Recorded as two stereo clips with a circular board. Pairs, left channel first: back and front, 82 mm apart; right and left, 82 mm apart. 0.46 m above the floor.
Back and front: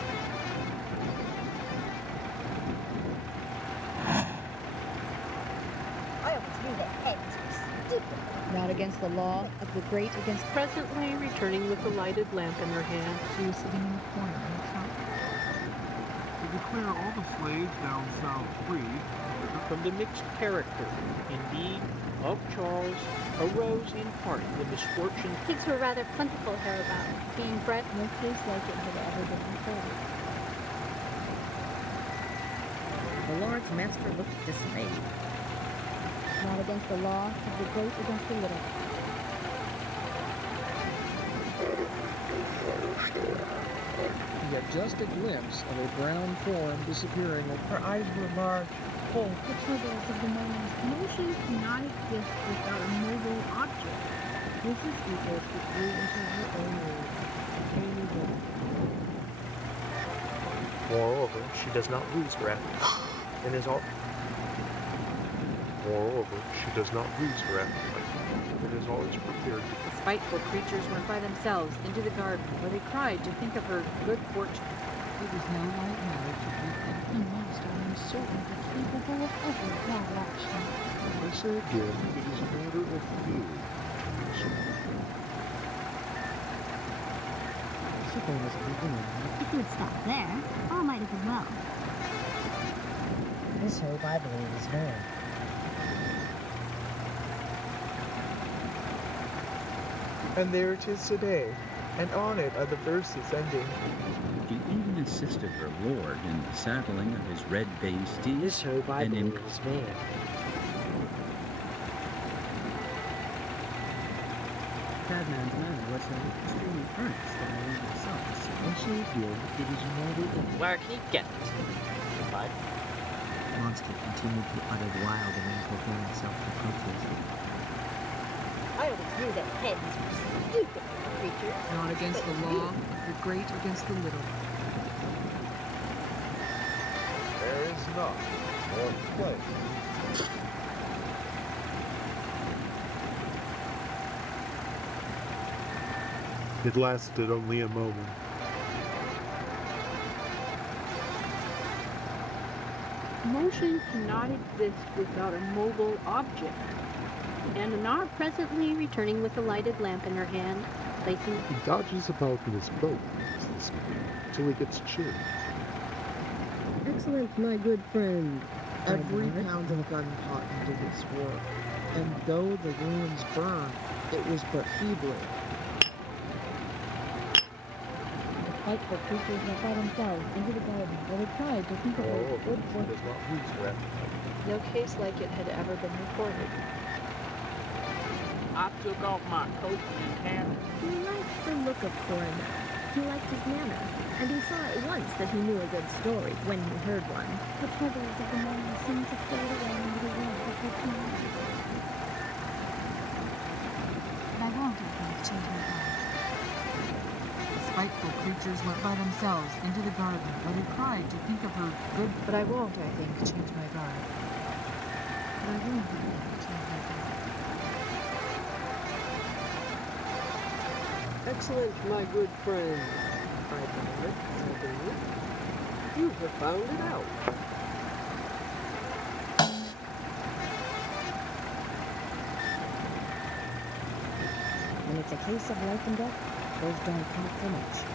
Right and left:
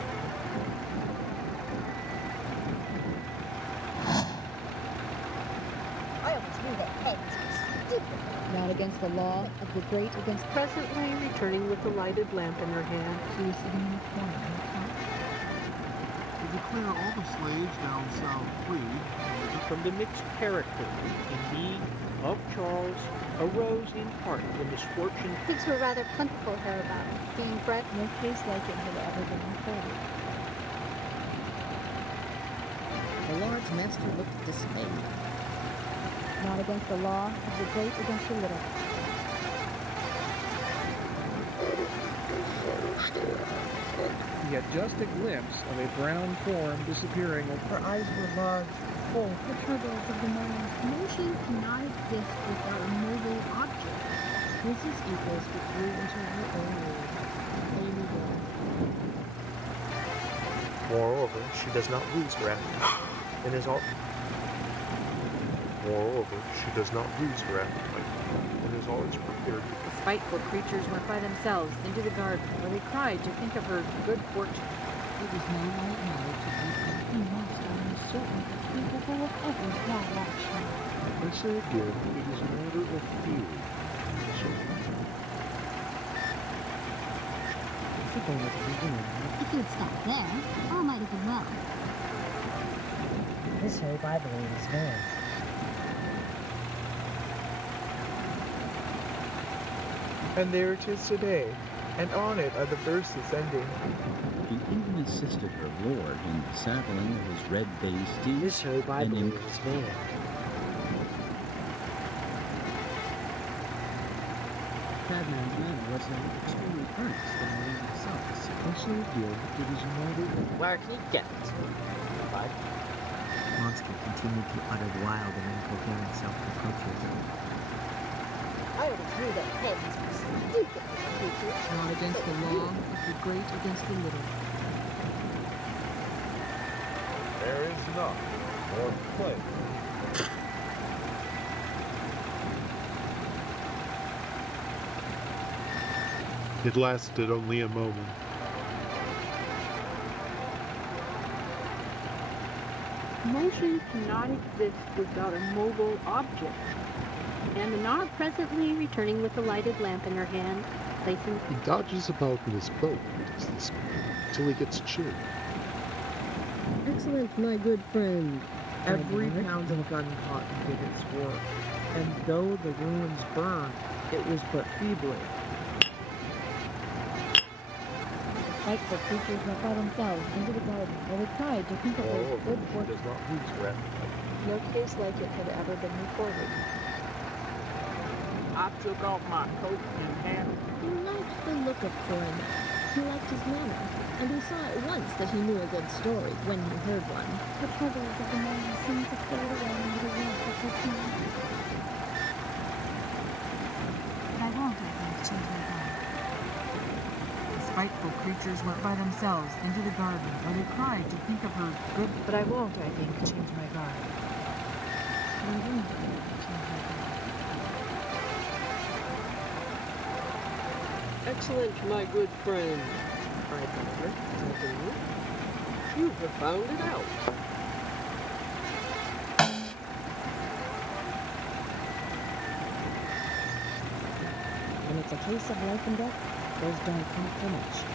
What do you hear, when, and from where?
3.9 s a whoosh: 60° right
6.2 s a woman speaking: 130° right
8.5 s a woman speaking: 80° right
10.6 s a woman speaking: 60° right
13.3 s a woman speaking: 90° right
16.4 s a man speaking: 65° left
19.7 s a man speaking: 55° right
25.5 s a woman speaking: 55° left
27.9 s a woman speaking: 170° right
33.3 s a man speaking: 110° right
36.4 s a woman speaking: 165° right
41.6 s laughter: 50° right
44.4 s a man speaking: 160° left
47.7 s a woman speaking: 110° right
49.5 s a woman speaking: 20° right
50.8 s a woman speaking: 115° right
54.6 s a woman speaking: 115° right
60.9 s a man speaking: 130° left
62.8 s breathing: 25° right
65.8 s a man speaking: 55° right
69.9 s a woman speaking: 55° left
75.2 s a woman speaking: 105° right
77.1 s a woman speaking: 160° right
81.2 s a man speaking: 50° left
88.0 s a man speaking: 150° right
89.4 s a woman speaking: 65° left
93.6 s a man speaking: 140° right
100.4 s a woman speaking: 140° left
104.5 s a man speaking: 80° right
108.4 s a man speaking: 50° left
115.1 s a man speaking: 125° right
118.6 s a man speaking: 105° right
120.6 s a man speaking: 75° right
123.5 s a man speaking: 35° left
128.8 s a woman speaking: 110° right
131.7 s a woman speaking: 90° right
137.3 s a man speaking: 140° right
140.1 s a gunshot: 10° left
146.6 s a man speaking: 10° left
153.2 s a woman speaking: 120° right
158.2 s a woman speaking: 60° left
161.5 s a man speaking: 175° right
166.8 s a woman speaking: 45° right
168.9 s a woman speaking: 25° right
175.8 s tapping: 25° right
178.5 s a woman speaking: 175° left
182.0 s a man speaking: 150° left
184.4 s a woman speaking: 95° left
188.6 s a woman speaking: 120° left
190.8 s a woman speaking: 65° right
197.6 s a woman speaking: 155° right
204.3 s a woman speaking: 140° right
207.6 s a woman speaking: 40° left
212.3 s a woman speaking: 40° right
215.4 s a woman speaking: 85° right
221.3 s a woman speaking: 160° right
227.2 s a thud: 70° right
229.4 s a snare drum: 170° right
234.9 s a woman speaking: 130° right